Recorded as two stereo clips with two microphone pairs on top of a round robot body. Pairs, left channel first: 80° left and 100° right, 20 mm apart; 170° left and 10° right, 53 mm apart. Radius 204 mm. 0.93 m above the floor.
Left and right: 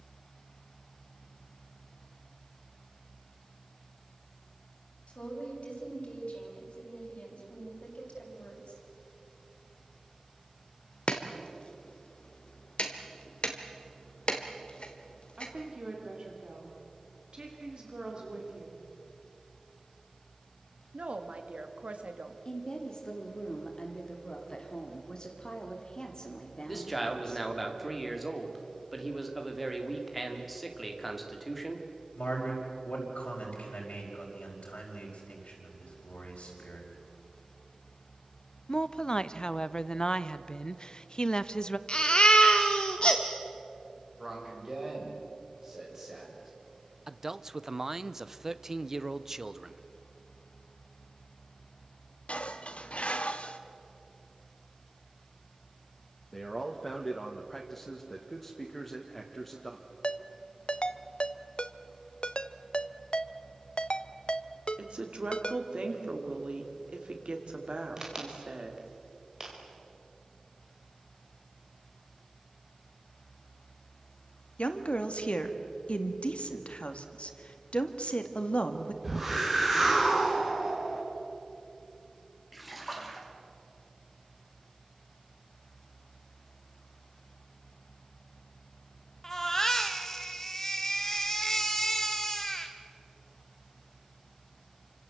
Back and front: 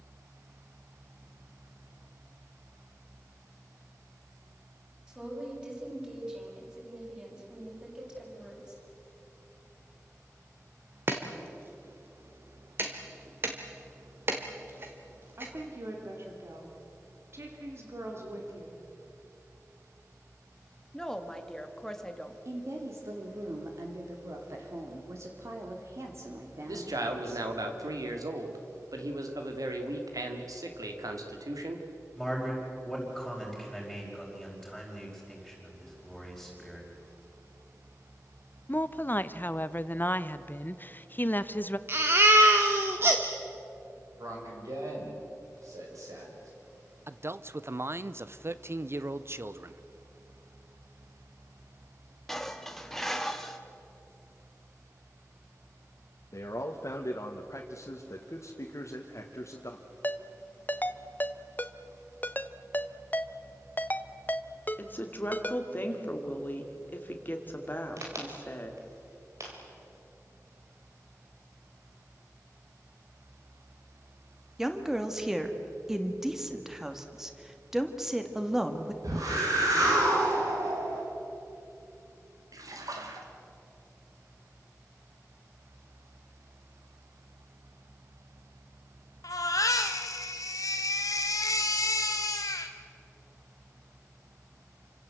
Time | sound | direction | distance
5.1 | a woman speaking | 60° left | 6.5 m
11.1 | chopping | 35° left | 1.3 m
15.4 | a woman speaking | 55° right | 2.5 m
20.9 | a woman speaking | 115° right | 2 m
22.4 | a woman speaking | 25° left | 2.5 m
26.7 | a man speaking | 10° right | 3 m
32.1 | a man speaking | 70° left | 5 m
38.7 | a woman speaking | 120° left | 1.1 m
41.9 | a baby crying | 30° left | 0.6 m
44.2 | a man speaking | 35° right | 6.5 m
47.1 | a man speaking | 30° right | 1.1 m
52.3 | dishes clattering | 85° left | 1.4 m
56.3 | a man speaking | 160° left | 2 m
60.0 | a ringtone | 110° left | 0.9 m
64.8 | a woman speaking | 135° right | 2.5 m
68.0 | a crack | 45° right | 4 m
74.6 | a woman speaking | 70° left | 2 m
79.0 | a whoosh | 30° right | 4 m
82.5 | a splash | 15° right | 2.5 m
89.2 | a baby crying | 150° left | 0.9 m